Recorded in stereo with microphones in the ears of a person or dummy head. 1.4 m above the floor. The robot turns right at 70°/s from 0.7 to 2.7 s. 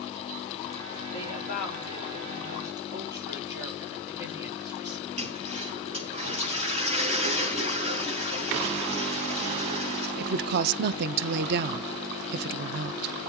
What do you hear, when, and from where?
1.1 s a woman speaking: 90° left, 4.5 m; by 5.1 s 160° right, 4.5 m
5.2 s a toilet flushing: 35° right (ahead or behind), 6.5 m
10.2 s a woman speaking: 55° right (ahead or behind), 0.6 m